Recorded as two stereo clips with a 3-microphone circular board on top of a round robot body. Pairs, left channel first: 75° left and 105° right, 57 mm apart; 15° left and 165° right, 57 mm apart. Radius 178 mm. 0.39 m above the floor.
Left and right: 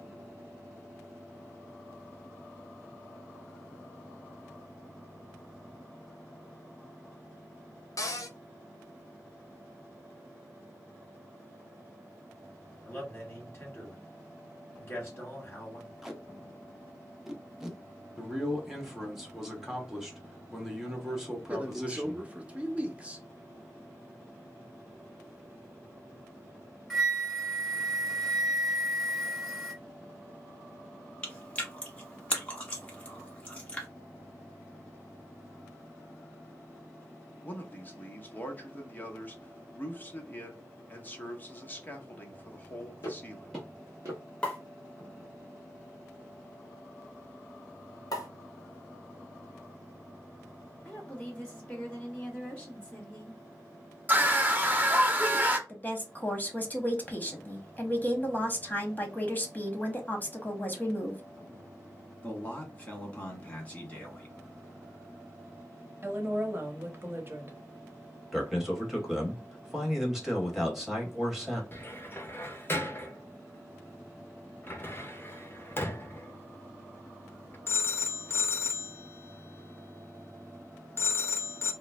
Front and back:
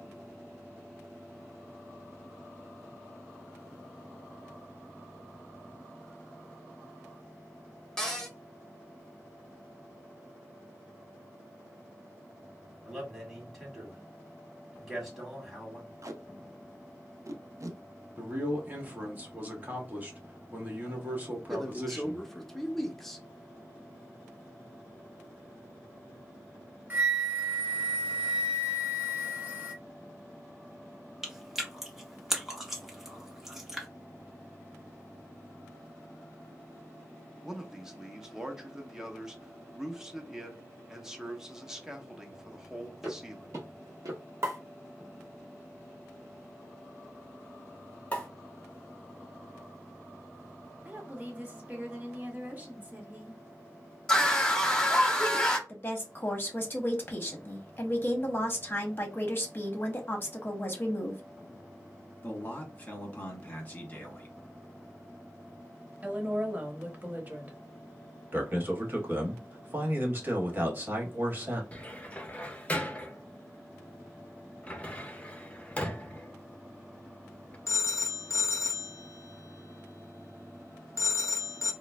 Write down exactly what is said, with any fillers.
I love Nanny Tenderland, Gaston Howland. The real inference was accomplished when the universal proposition. I've been sober for three weeks. One of these leaves, larger than the others, roofs it in and serves as a scaffolding for the whole of the ceiling. I don't believe this is bigger than any other ocean, said he. The best course was to wait patiently and regain the lost time by greater speed when the obstacle was removed. The lot fell upon Patsy Daly. Eleanor alone looked belligerent. Darkness overtook them, finding them still without sight or scent.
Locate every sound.
8.0 s a cupboard door: 90° left, 1.0 m
12.8 s a man speaking: 110° left, 1.6 m
16.0 s tape being pulled: 170° left, 0.7 m
18.2 s a man speaking: 175° left, 1.4 m
21.5 s a man speaking: 65° right, 0.9 m
26.9 s a flute: 160° left, 1.1 m
31.2 s chewing: 115° left, 1.2 m
37.4 s a man speaking: 115° left, 1.0 m
43.0 s footsteps: 105° left, 0.7 m; by 44.2 s 140° right, 0.7 m
44.4 s a pop: 150° left, 0.5 m
48.1 s a pop: 80° left, 1.0 m
50.9 s a woman speaking: 145° left, 1.9 m
54.1 s a scream: 60° right, 1.0 m
55.7 s a woman speaking: 30° left, 1.0 m
62.2 s a man speaking: 30° left, 1.3 m
66.0 s a woman speaking: 125° right, 1.2 m
68.3 s a man speaking: 170° left, 1.5 m
71.7 s a cupboard door: 65° left, 0.9 m
77.7 s a phone ringing: 30° left, 0.6 m